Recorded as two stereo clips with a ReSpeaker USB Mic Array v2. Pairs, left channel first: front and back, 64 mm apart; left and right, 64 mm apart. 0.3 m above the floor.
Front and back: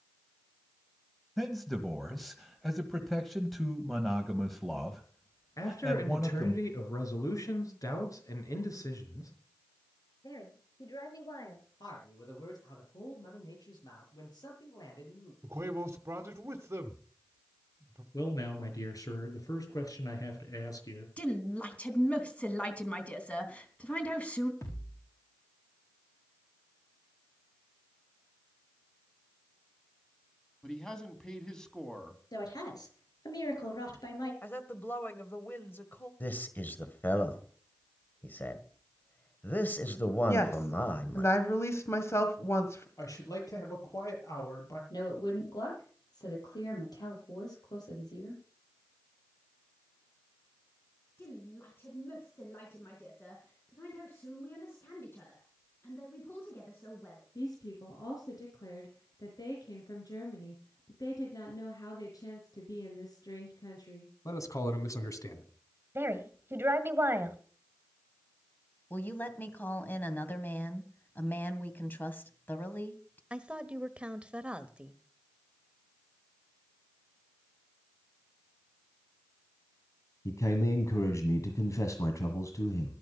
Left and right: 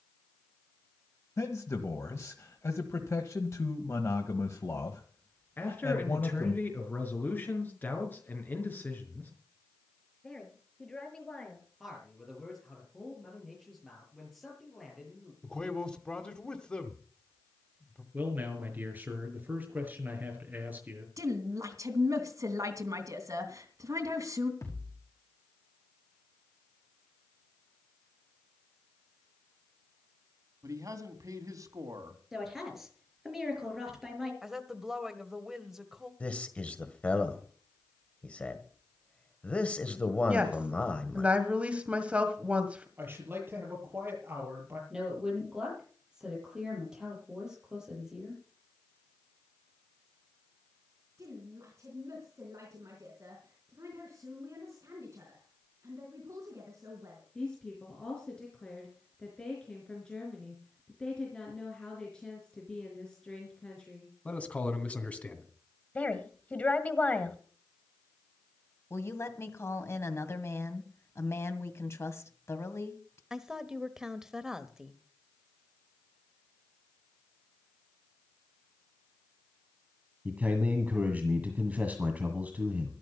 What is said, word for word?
Hence divorce as a protection to monogamous love After and an one of the eternity of resolutions, doubts, and indecisions, Harry, you drive me wild. Harry were the words out of old Mother Nature's mouth when something landed in the Quavos brought it with them. Well, now, my dear sir, the first question I have to ask you. Delighted, most delighted, my dear sir, to find how soon. But he hasn't paid his score. No, it has. A miracle wrought by might. As at the blowing of the winds a cold. This is the fellow, he said. This is the one yes, for mine. And I've released myself once. I should like to have a quiet hour, but... No, it wouldn't, Gluck, said a clear metallic voice close at his ear. Delighted, most delighted, my dear sir, to find how soon we understand each other, and that we pull together so well. These people also declared that they came from Germany, but they did not know how they chanced to be in this strange country. Let us call it a misunderstanding. Barry, you drive me wild. Will you let me call in another man, a man we can trust thoroughly? I thought you were Count Ferralti. He kindly encouraged me to confess my troubles to him.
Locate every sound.
1.4 s a man speaking: 85° left, 1.5 m
5.6 s a man speaking: 30° left, 5 m
10.2 s a woman speaking: 10° left, 5.5 m
11.8 s a man speaking: straight ahead, 6 m
15.4 s a man speaking: 155° left, 1.3 m
18.1 s a man speaking: 30° right, 5.5 m
21.2 s a woman speaking: 70° right, 3 m
24.6 s a thud: 45° left, 5.5 m
30.6 s a man speaking: 80° right, 2.5 m
32.3 s a woman speaking: 5° right, 6.5 m
34.4 s a woman speaking: 15° right, 1.6 m
36.2 s a man speaking: 35° left, 1.7 m
40.3 s a woman speaking: 25° right, 1.7 m
43.0 s a man speaking: 35° right, 6.5 m
44.9 s a woman speaking: 10° right, 9 m
51.2 s a woman speaking: 55° right, 4 m
57.4 s a woman speaking: 15° left, 4 m
64.2 s a man speaking: 25° left, 2.5 m
66.0 s a woman speaking: 150° left, 1.8 m
68.9 s a woman speaking: 55° left, 2 m
73.3 s a woman speaking: 155° right, 1.1 m
80.2 s a man speaking: 25° right, 1.7 m